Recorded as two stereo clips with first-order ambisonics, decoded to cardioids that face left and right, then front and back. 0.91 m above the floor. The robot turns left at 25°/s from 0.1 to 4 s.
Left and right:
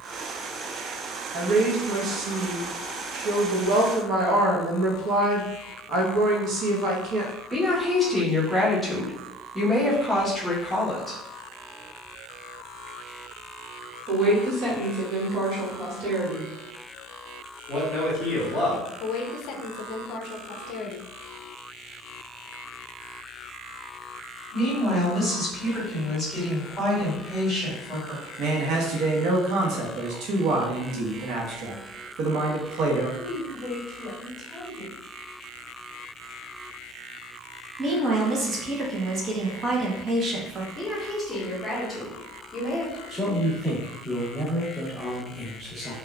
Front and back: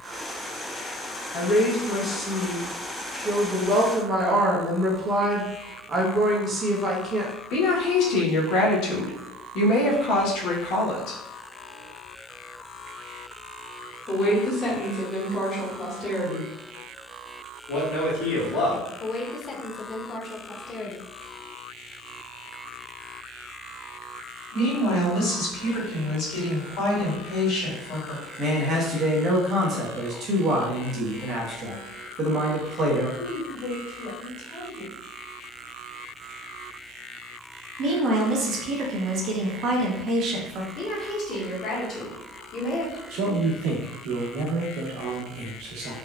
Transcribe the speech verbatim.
I raised my sleeve, showed the welt in my arm, and replied, I'm going to see if I can't... Be not hasty in your gratitude. You may have cause to recall it. Await the sentence of impartial posterity. What knoweth he of love? Await the sentence of impartial posterity. Meanwhile, Missus Peterkin was getting quite impatient for her. Man has today no concept that is too wide and deep and abstract for the mind of Plato. Wait, let me tell you. Meanwhile, Missus Peterkin was getting quite impatient for... Be not hasty in your gratitude. You may have... So you think you will never get on in society?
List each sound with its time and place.
1.3 s a woman speaking: 55° right, 0.7 m; by 7.3 s 120° right, 0.7 m
7.5 s a woman speaking: straight ahead, 1.0 m
14.1 s a woman speaking: 60° right, 1.3 m
17.7 s a man speaking: 20° left, 1.6 m
19.0 s a woman speaking: 55° left, 0.5 m
24.5 s a woman speaking: 10° left, 1.7 m
28.4 s a man speaking: 125° right, 0.8 m
33.2 s a woman speaking: 20° left, 1.8 m
37.8 s a woman speaking: 140° right, 0.6 m
40.8 s a woman speaking: 5° left, 1.0 m
43.1 s a man speaking: 170° right, 1.2 m